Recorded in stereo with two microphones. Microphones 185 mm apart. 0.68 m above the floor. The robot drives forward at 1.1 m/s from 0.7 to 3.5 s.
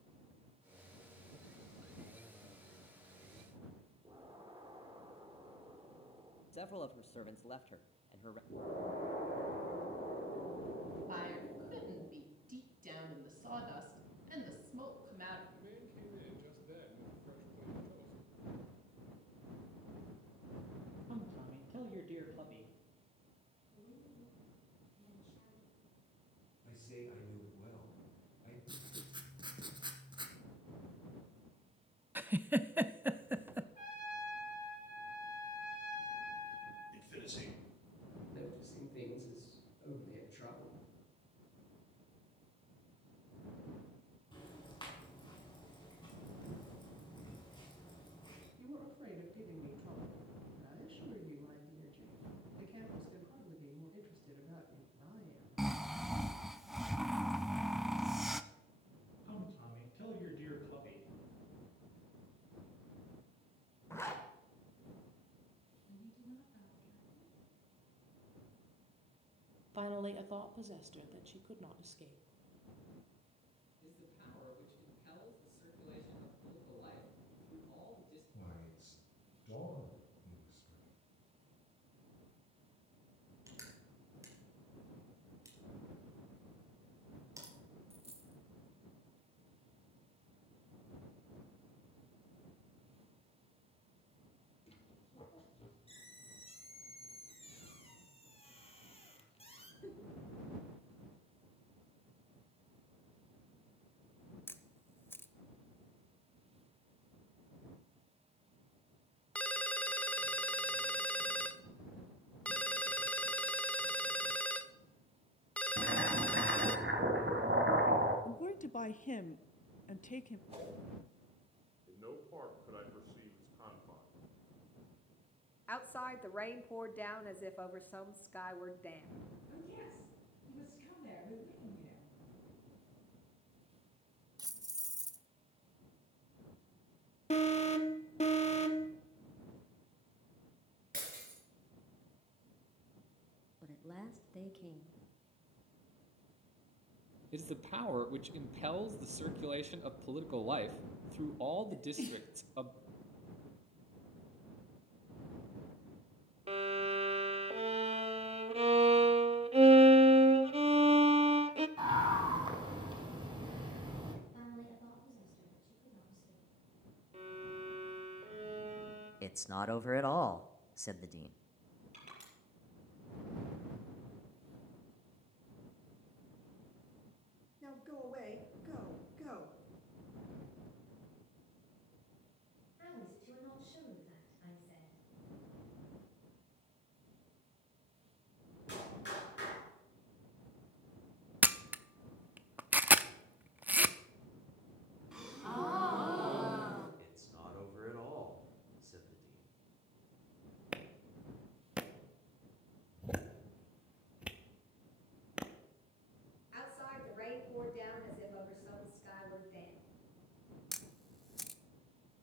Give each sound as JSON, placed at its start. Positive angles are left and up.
{"t": 4.0, "sound": "an explosion", "side_deg": -25, "distance_m": 2.0}
{"t": 6.5, "sound": "a man speaking", "side_deg": 35, "distance_m": 0.8}
{"t": 8.5, "sound": "an explosion", "side_deg": 55, "distance_m": 6.5}
{"t": 11.1, "sound": "a woman speaking", "side_deg": -45, "distance_m": 4.5}
{"t": 15.5, "sound": "a man speaking", "side_deg": -55, "distance_m": 3.0}
{"t": 21.1, "sound": "a man speaking", "side_deg": -40, "distance_m": 1.5}
{"t": 23.7, "sound": "a woman speaking", "side_deg": 40, "distance_m": 7.5}
{"t": 26.6, "sound": "a man speaking", "side_deg": 45, "distance_m": 5.0}
{"t": 28.7, "sound": "writing", "side_deg": -25, "distance_m": 1.6}
{"t": 32.1, "sound": "a giggle", "side_deg": -10, "distance_m": 0.6}
{"t": 33.8, "sound": "a trumpet", "side_deg": 45, "distance_m": 6.0}
{"t": 36.9, "sound": "a man speaking", "side_deg": 85, "distance_m": 9.0}
{"t": 38.3, "sound": "a man speaking", "side_deg": 65, "distance_m": 9.0}
{"t": 44.3, "sound": "ticking", "side_deg": 25, "distance_m": 5.0}
{"t": 48.6, "sound": "a woman speaking", "side_deg": -30, "distance_m": 4.5}
{"t": 55.6, "sound": "snoring", "side_deg": 0, "distance_m": 0.8}
{"t": 59.2, "sound": "a man speaking", "side_deg": 80, "distance_m": 7.5}
{"t": 63.9, "sound": "a zipper", "side_deg": 15, "distance_m": 2.5}
{"t": 65.9, "sound": "a woman speaking", "side_deg": 80, "distance_m": 5.0}
{"t": 69.7, "sound": "a woman speaking", "side_deg": -35, "distance_m": 1.4}
{"t": 73.8, "sound": "a man speaking", "side_deg": 60, "distance_m": 7.5}
{"t": 78.3, "sound": "a man speaking", "side_deg": 80, "distance_m": 3.5}
{"t": 83.5, "sound": "crushing", "side_deg": -15, "distance_m": 4.0}
{"t": 87.9, "sound": "a dropped coin", "side_deg": -35, "distance_m": 1.4}
{"t": 94.7, "sound": "a squeak", "side_deg": 30, "distance_m": 2.0}
{"t": 99.8, "sound": "a giggle", "side_deg": 15, "distance_m": 2.0}
{"t": 104.5, "sound": "a camera shutter", "side_deg": 10, "distance_m": 0.8}
{"t": 109.3, "sound": "a ringtone", "side_deg": 5, "distance_m": 0.8}
{"t": 115.8, "sound": "boiling", "side_deg": -90, "distance_m": 2.5}
{"t": 118.2, "sound": "a woman speaking", "side_deg": 45, "distance_m": 0.6}
{"t": 120.5, "sound": "a whoosh", "side_deg": -35, "distance_m": 5.5}
{"t": 121.9, "sound": "a man speaking", "side_deg": -20, "distance_m": 2.5}
{"t": 125.7, "sound": "a woman speaking", "side_deg": 10, "distance_m": 1.1}
{"t": 129.5, "sound": "a woman speaking", "side_deg": 70, "distance_m": 6.5}
{"t": 134.4, "sound": "keys jangling", "side_deg": -20, "distance_m": 0.5}
{"t": 137.3, "sound": "an alarm", "side_deg": 35, "distance_m": 1.3}
{"t": 140.9, "sound": "breaking glass", "side_deg": -50, "distance_m": 4.0}
{"t": 143.6, "sound": "a woman speaking", "side_deg": 0, "distance_m": 1.0}
{"t": 147.3, "sound": "a man speaking", "side_deg": -35, "distance_m": 0.8}
{"t": 151.7, "sound": "a sneeze", "side_deg": 45, "distance_m": 1.1}
{"t": 156.5, "sound": "a violin", "side_deg": -35, "distance_m": 0.7}
{"t": 161.8, "sound": "a scream", "side_deg": -25, "distance_m": 5.0}
{"t": 164.3, "sound": "a woman speaking", "side_deg": 45, "distance_m": 6.0}
{"t": 167.1, "sound": "a violin", "side_deg": -35, "distance_m": 2.5}
{"t": 169.2, "sound": "a man speaking", "side_deg": 15, "distance_m": 0.5}
{"t": 171.9, "sound": "crushing", "side_deg": -40, "distance_m": 6.0}
{"t": 177.6, "sound": "a man speaking", "side_deg": 0, "distance_m": 2.0}
{"t": 182.8, "sound": "a woman speaking", "side_deg": 70, "distance_m": 3.5}
{"t": 188.7, "sound": "a clap", "side_deg": 80, "distance_m": 8.0}
{"t": 191.4, "sound": "a camera shutter", "side_deg": -10, "distance_m": 0.5}
{"t": 195.1, "sound": "a gasp", "side_deg": -5, "distance_m": 2.5}
{"t": 197.0, "sound": "a man speaking", "side_deg": -15, "distance_m": 2.0}
{"t": 200.7, "sound": "a clap", "side_deg": -5, "distance_m": 0.9}
{"t": 206.5, "sound": "a woman speaking", "side_deg": 60, "distance_m": 7.0}
{"t": 210.7, "sound": "a camera shutter", "side_deg": 0, "distance_m": 0.7}